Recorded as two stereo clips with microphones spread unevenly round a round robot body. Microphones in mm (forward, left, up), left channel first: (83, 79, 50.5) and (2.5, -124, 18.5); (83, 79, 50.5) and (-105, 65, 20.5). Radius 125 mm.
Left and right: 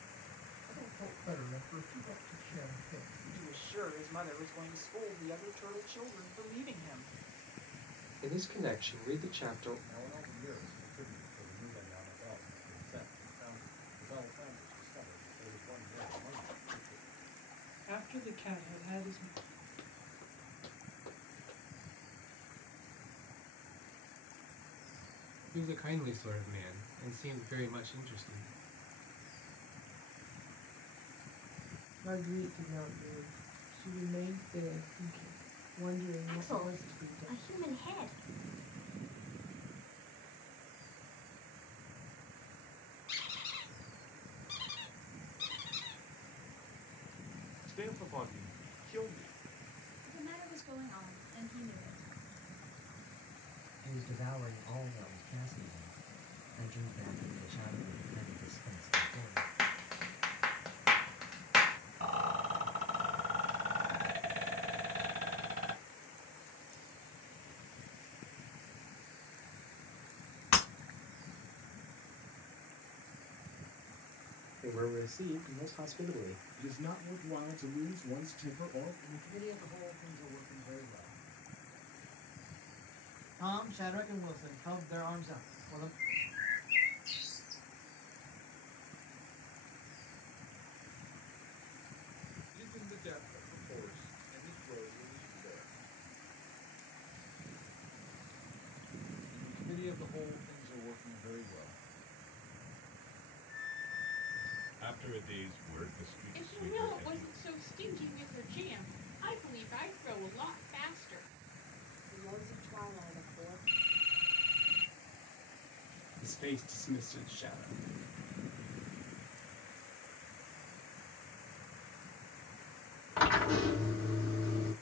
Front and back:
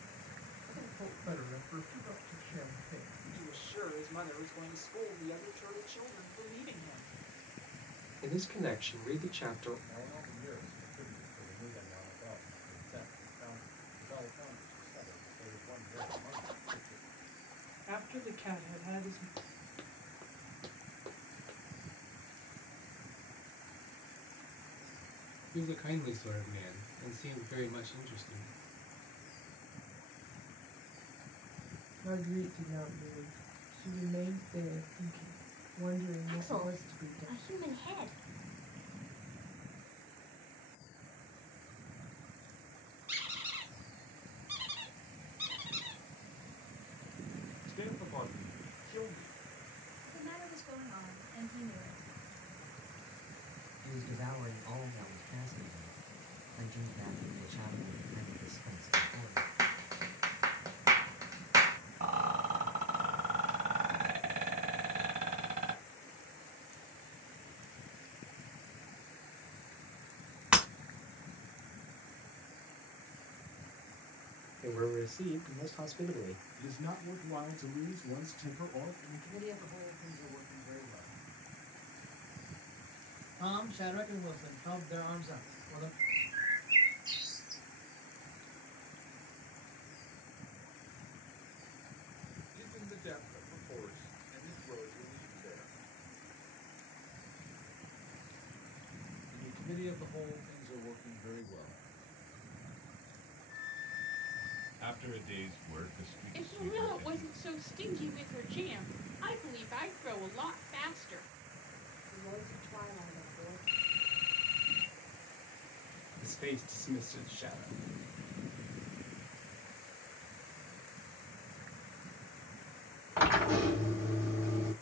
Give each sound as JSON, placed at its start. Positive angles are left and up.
{"t": 0.7, "sound": "a man speaking", "azimuth_deg": 125, "distance_m": 1.8}
{"t": 3.3, "sound": "a woman speaking", "azimuth_deg": -50, "distance_m": 1.0}
{"t": 8.2, "sound": "a man speaking", "azimuth_deg": -100, "distance_m": 0.9}
{"t": 9.9, "sound": "a man speaking", "azimuth_deg": -85, "distance_m": 1.2}
{"t": 15.9, "sound": "a zipper", "azimuth_deg": 125, "distance_m": 0.5}
{"t": 17.9, "sound": "a woman speaking", "azimuth_deg": 130, "distance_m": 1.3}
{"t": 19.4, "sound": "running footsteps", "azimuth_deg": 65, "distance_m": 0.6}
{"t": 25.5, "sound": "a man speaking", "azimuth_deg": -45, "distance_m": 1.2}
{"t": 32.0, "sound": "a woman speaking", "azimuth_deg": -165, "distance_m": 1.0}
{"t": 36.3, "sound": "a woman speaking", "azimuth_deg": -175, "distance_m": 0.9}
{"t": 43.1, "sound": "a squeak", "azimuth_deg": 110, "distance_m": 1.1}
{"t": 47.7, "sound": "a man speaking", "azimuth_deg": -40, "distance_m": 0.8}
{"t": 50.1, "sound": "a woman speaking", "azimuth_deg": -95, "distance_m": 1.2}
{"t": 53.8, "sound": "a man speaking", "azimuth_deg": 130, "distance_m": 1.8}
{"t": 58.9, "sound": "a clap", "azimuth_deg": 180, "distance_m": 0.7}
{"t": 62.0, "sound": "a rattle", "azimuth_deg": -150, "distance_m": 1.4}
{"t": 70.5, "sound": "breaking glass", "azimuth_deg": 105, "distance_m": 0.9}
{"t": 74.6, "sound": "a man speaking", "azimuth_deg": -110, "distance_m": 0.8}
{"t": 76.6, "sound": "a man speaking", "azimuth_deg": -130, "distance_m": 1.5}
{"t": 79.0, "sound": "a man speaking", "azimuth_deg": 115, "distance_m": 1.7}
{"t": 83.4, "sound": "a man speaking", "azimuth_deg": -175, "distance_m": 1.7}
{"t": 86.0, "sound": "a bird", "azimuth_deg": 115, "distance_m": 0.8}
{"t": 92.5, "sound": "a man speaking", "azimuth_deg": 80, "distance_m": 1.1}
{"t": 99.3, "sound": "a man speaking", "azimuth_deg": 25, "distance_m": 1.1}
{"t": 103.5, "sound": "a flute", "azimuth_deg": 35, "distance_m": 0.5}
{"t": 104.8, "sound": "a man speaking", "azimuth_deg": -150, "distance_m": 1.7}
{"t": 106.3, "sound": "a woman speaking", "azimuth_deg": 105, "distance_m": 1.1}
{"t": 112.1, "sound": "a woman speaking", "azimuth_deg": -90, "distance_m": 0.9}
{"t": 113.7, "sound": "a phone ringing", "azimuth_deg": 5, "distance_m": 0.7}
{"t": 116.2, "sound": "a man speaking", "azimuth_deg": 130, "distance_m": 1.5}
{"t": 123.2, "sound": "a drill", "azimuth_deg": 165, "distance_m": 1.5}